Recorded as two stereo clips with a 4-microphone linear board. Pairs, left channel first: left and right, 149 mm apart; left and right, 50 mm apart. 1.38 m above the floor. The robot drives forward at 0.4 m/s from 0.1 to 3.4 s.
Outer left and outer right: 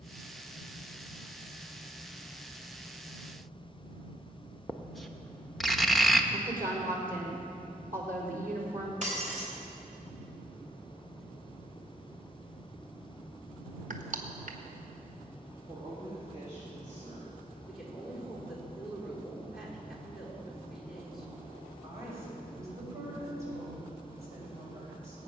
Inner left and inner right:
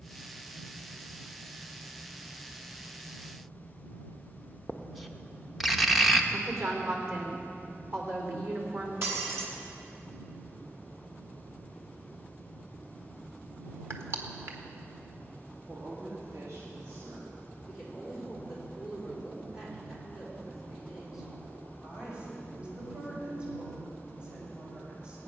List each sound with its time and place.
4.7 s writing: centre (ahead or behind), 0.9 m
6.3 s a woman speaking: 70° right (ahead or behind), 4 m
9.0 s breaking glass: 55° right (ahead or behind), 4 m
13.9 s crushing: 60° right (ahead or behind), 1.4 m
15.6 s a woman speaking: 55° right (ahead or behind), 3 m
17.7 s a woman speaking: centre (ahead or behind), 5 m
21.8 s a woman speaking: 20° right (ahead or behind), 6 m